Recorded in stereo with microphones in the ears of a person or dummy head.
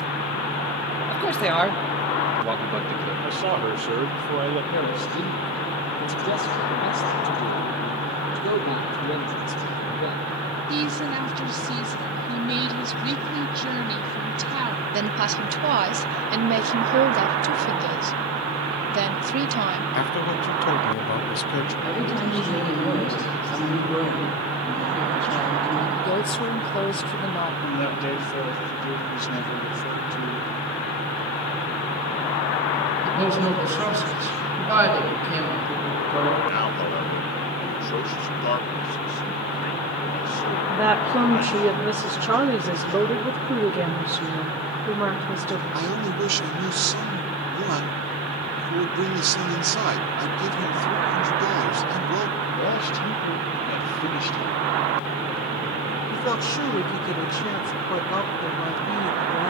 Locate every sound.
1.1 s a man speaking: 10° left (ahead or behind), 1.6 m; by 3.1 s 15° right (ahead or behind), 3 m
3.2 s a man speaking: 35° right (ahead or behind), 0.7 m
4.7 s a man speaking: 80° left, 3 m
10.7 s a woman speaking: 30° right (ahead or behind), 2.5 m
14.9 s a woman speaking: 50° right (ahead or behind), 0.7 m
19.9 s a man speaking: 60° left (ahead or behind), 0.7 m
21.8 s a woman speaking: 5° left (ahead or behind), 9.5 m
26.0 s a woman speaking: 30° left (ahead or behind), 0.7 m
27.6 s a man speaking: 45° left (ahead or behind), 4.5 m
33.0 s a woman speaking: 15° right (ahead or behind), 9 m
36.4 s a man speaking: 50° left (ahead or behind), 1.8 m
40.7 s a woman speaking: 5° right (ahead or behind), 1.3 m
45.7 s a man speaking: 60° right (ahead or behind), 1.6 m
52.4 s a man speaking: 55° left (ahead or behind), 3 m
56.1 s a woman speaking: 25° left (ahead or behind), 1.9 m